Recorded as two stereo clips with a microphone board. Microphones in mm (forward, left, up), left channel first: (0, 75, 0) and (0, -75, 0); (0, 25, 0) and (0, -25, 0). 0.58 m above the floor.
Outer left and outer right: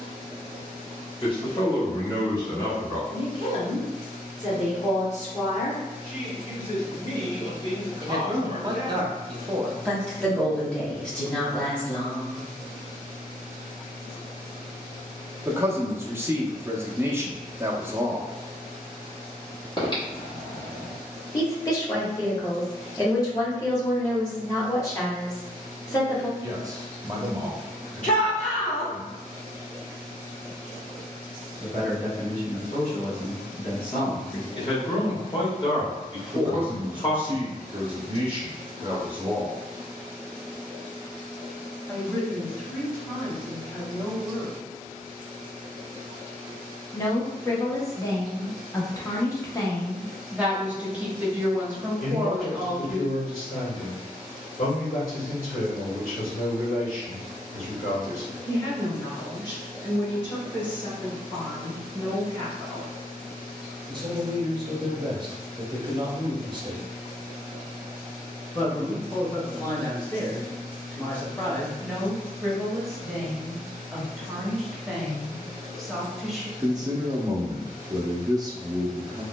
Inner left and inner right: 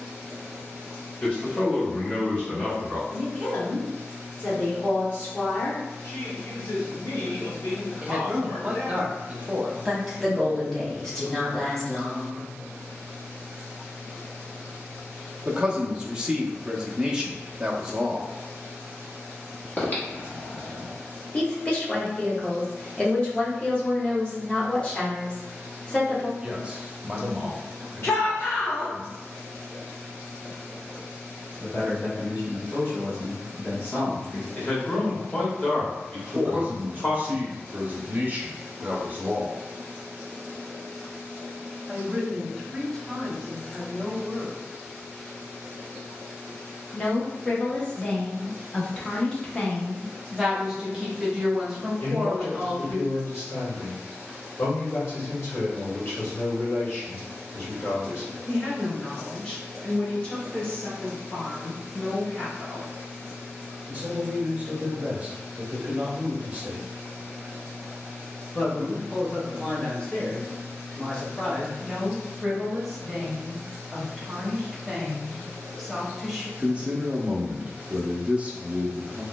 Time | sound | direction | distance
1.2 | a man speaking | 30° left (ahead or behind) | 1.1 m
3.1 | a woman speaking | 50° left (ahead or behind) | 1.6 m
6.0 | a man speaking | 60° left (ahead or behind) | 1.7 m
8.0 | a man speaking | 30° right (ahead or behind) | 0.7 m
9.8 | a woman speaking | 5° left (ahead or behind) | 1.1 m
15.4 | a man speaking | 15° right (ahead or behind) | 0.6 m
19.8 | breathing | 30° left (ahead or behind) | 1.1 m
21.3 | a woman speaking | 25° left (ahead or behind) | 1.0 m
26.4 | a man speaking | 20° right (ahead or behind) | 0.6 m
28.0 | a shout | 60° left (ahead or behind) | 1.6 m
31.6 | a man speaking | 65° left (ahead or behind) | 1.7 m
34.5 | a man speaking | 30° left (ahead or behind) | 1.2 m
36.3 | a man speaking | 35° right (ahead or behind) | 1.1 m
41.9 | a woman speaking | 10° left (ahead or behind) | 1.0 m
46.9 | a woman speaking | 20° left (ahead or behind) | 0.7 m
50.3 | a woman speaking | 10° right (ahead or behind) | 1.0 m
52.0 | a man speaking | 65° left (ahead or behind) | 1.8 m
58.5 | a woman speaking | 30° left (ahead or behind) | 1.5 m
63.9 | a man speaking | 30° right (ahead or behind) | 0.9 m
68.5 | a man speaking | 30° left (ahead or behind) | 1.6 m
71.8 | a woman speaking | centre (ahead or behind) | 0.9 m
76.6 | a man speaking | 25° right (ahead or behind) | 0.6 m